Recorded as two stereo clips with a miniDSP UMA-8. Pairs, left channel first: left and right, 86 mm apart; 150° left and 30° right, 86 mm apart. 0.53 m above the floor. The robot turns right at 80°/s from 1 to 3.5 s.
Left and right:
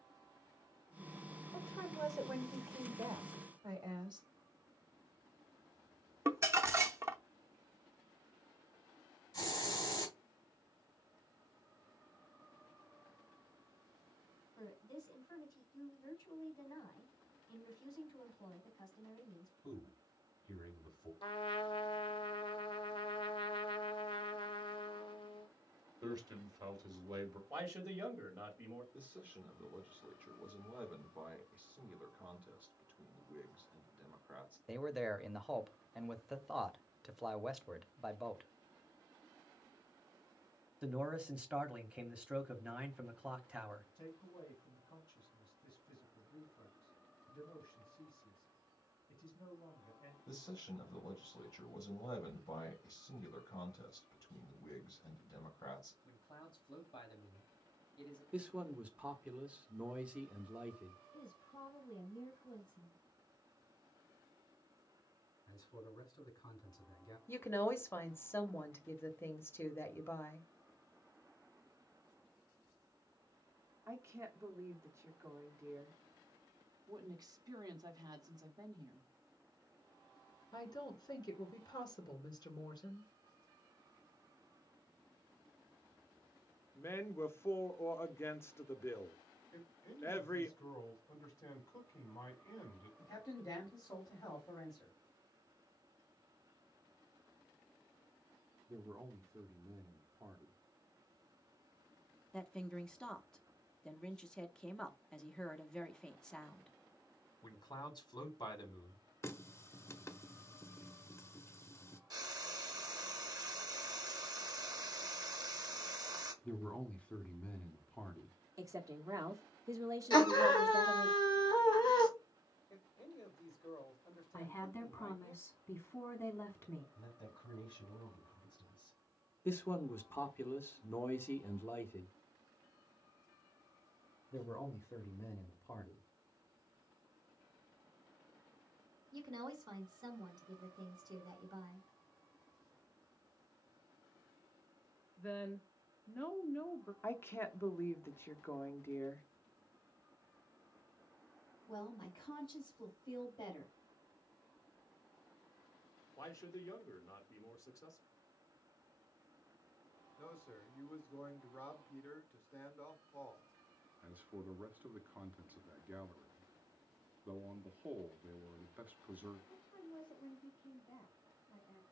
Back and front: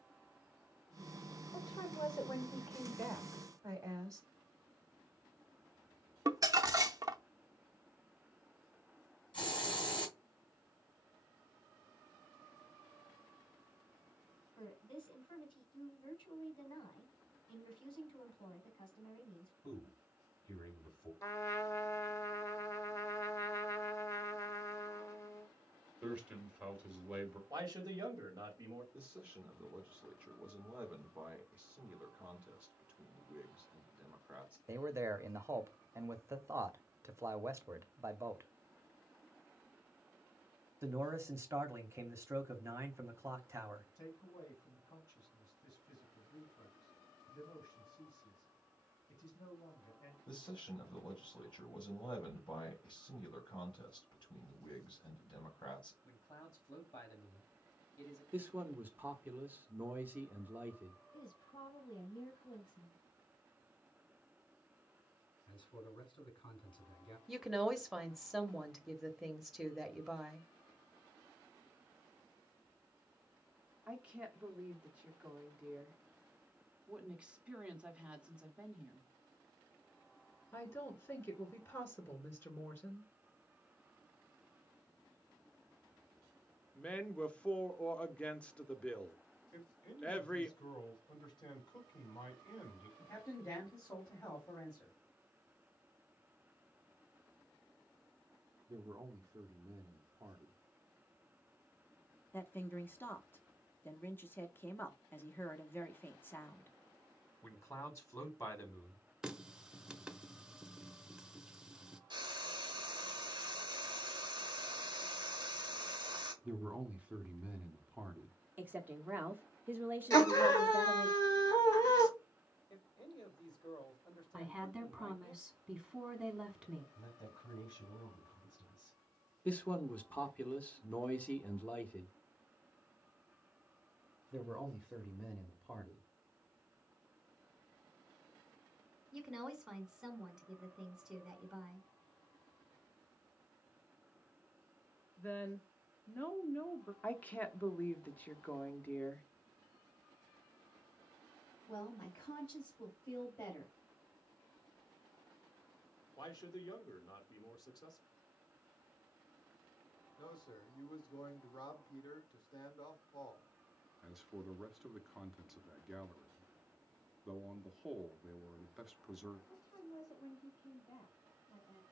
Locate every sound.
1.5 s a woman speaking: 125° left, 1.7 m; by 4.3 s 75° right, 1.7 m
6.2 s crumpling: 50° right, 0.6 m
9.3 s a hiss: 130° left, 3 m
14.6 s a woman speaking: 130° left, 3 m
19.6 s a man speaking: 120° left, 3.5 m
21.2 s a trumpet: 95° left, 0.7 m
26.0 s a man speaking: 100° right, 1.7 m
27.5 s a man speaking: 60° right, 1.5 m
28.9 s a man speaking: 70° right, 1.0 m
34.7 s a man speaking: 5° right, 0.7 m
40.8 s a man speaking: 25° right, 1.1 m
44.0 s a man speaking: 115° left, 3.5 m
50.3 s a man speaking: 135° left, 3 m
56.0 s a man speaking: 110° left, 2 m
58.3 s a man speaking: 40° right, 0.8 m
61.1 s a woman speaking: 115° left, 3 m
65.5 s a man speaking: 130° left, 3.5 m
67.3 s a woman speaking: 60° left, 0.8 m
73.9 s a woman speaking: 90° right, 1.3 m
76.9 s a woman speaking: 105° right, 1.1 m
80.5 s a woman speaking: 100° left, 2 m
86.8 s a man speaking: 90° left, 0.7 m
89.5 s a man speaking: 135° left, 2.5 m
93.0 s a man speaking: 110° left, 2.0 m
98.7 s a man speaking: 65° right, 0.8 m
102.3 s a woman speaking: 160° left, 0.6 m
107.4 s a man speaking: 100° left, 1.6 m
109.2 s a running tap: 50° left, 0.6 m
112.1 s frying: 55° right, 1.2 m
116.4 s a man speaking: 30° left, 1.1 m
118.6 s a woman speaking: 85° right, 0.9 m
120.1 s a scream: 105° left, 3 m
122.7 s a man speaking: 130° left, 2.5 m
124.3 s a woman speaking: 50° left, 1.0 m
127.0 s a woman speaking: 110° left, 2.5 m
129.4 s a man speaking: 100° left, 0.8 m
134.3 s a man speaking: 75° left, 0.9 m
139.1 s a woman speaking: 110° right, 1.7 m
145.2 s a woman speaking: 135° left, 0.7 m
147.0 s a woman speaking: 100° left, 0.7 m
151.7 s a woman speaking: 110° left, 2 m
156.2 s a man speaking: 130° left, 1.4 m
160.2 s a man speaking: 150° left, 1.4 m
164.0 s a man speaking: 110° right, 0.6 m
169.5 s a woman speaking: 105° left, 3 m